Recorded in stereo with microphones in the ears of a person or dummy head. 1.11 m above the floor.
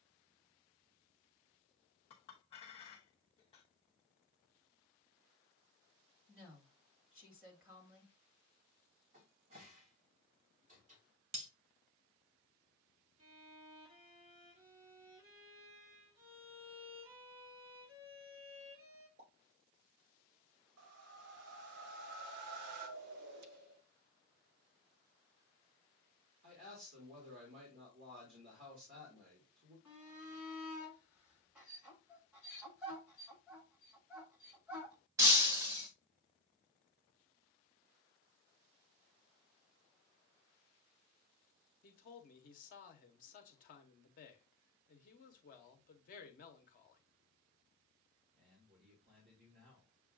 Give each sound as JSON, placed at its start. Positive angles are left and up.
{"t": 2.1, "sound": "a clink", "side_deg": 30, "distance_m": 0.8}
{"t": 6.3, "sound": "a woman speaking", "side_deg": -10, "distance_m": 1.7}
{"t": 9.1, "sound": "a cupboard door", "side_deg": -35, "distance_m": 1.4}
{"t": 11.3, "sound": "breaking glass", "side_deg": -35, "distance_m": 0.8}
{"t": 13.2, "sound": "a violin", "side_deg": -25, "distance_m": 1.3}
{"t": 19.2, "sound": "a pop", "side_deg": -50, "distance_m": 1.2}
{"t": 20.8, "sound": "a whoosh", "side_deg": -60, "distance_m": 0.6}
{"t": 26.4, "sound": "a man speaking", "side_deg": -45, "distance_m": 1.6}
{"t": 29.9, "sound": "a shout", "side_deg": -10, "distance_m": 1.6}
{"t": 35.2, "sound": "breaking glass", "side_deg": -15, "distance_m": 0.6}
{"t": 41.8, "sound": "a man speaking", "side_deg": 45, "distance_m": 0.9}
{"t": 48.4, "sound": "a man speaking", "side_deg": -40, "distance_m": 1.6}